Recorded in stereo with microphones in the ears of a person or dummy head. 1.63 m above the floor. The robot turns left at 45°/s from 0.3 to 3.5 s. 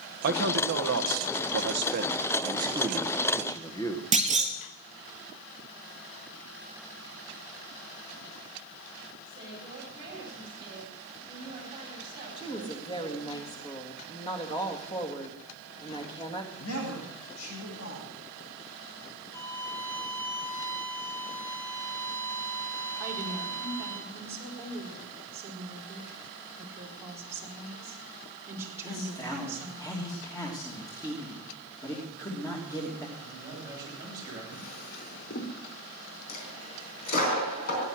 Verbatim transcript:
I counted no loss of her spell and exclusion thinking of you. She was a very nice girl, not at all forward, and I cannot... Never, but she would not. I do not think I had been so old, said Mildred, with the pause of silence, and she turned to Alice. Had his cast in its feet, but it could not get it back. No, she comes here.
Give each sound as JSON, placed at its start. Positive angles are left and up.
{"t": 0.2, "sound": "a man speaking", "azimuth_deg": -55, "distance_m": 1.4}
{"t": 4.1, "sound": "a clunk", "side_deg": -35, "distance_m": 1.1}
{"t": 9.3, "sound": "a woman speaking", "side_deg": -25, "distance_m": 9.5}
{"t": 12.4, "sound": "a woman speaking", "side_deg": 30, "distance_m": 2.5}
{"t": 16.5, "sound": "a man speaking", "side_deg": 80, "distance_m": 8.5}
{"t": 19.3, "sound": "a violin", "side_deg": 15, "distance_m": 3.0}
{"t": 23.0, "sound": "a woman speaking", "side_deg": -15, "distance_m": 4.0}
{"t": 28.8, "sound": "a man speaking", "side_deg": 20, "distance_m": 3.0}
{"t": 33.2, "sound": "a man speaking", "side_deg": -20, "distance_m": 10.0}
{"t": 34.5, "sound": "a drawer", "side_deg": 50, "distance_m": 2.5}
{"t": 36.3, "sound": "a dropped coin", "side_deg": 55, "distance_m": 4.0}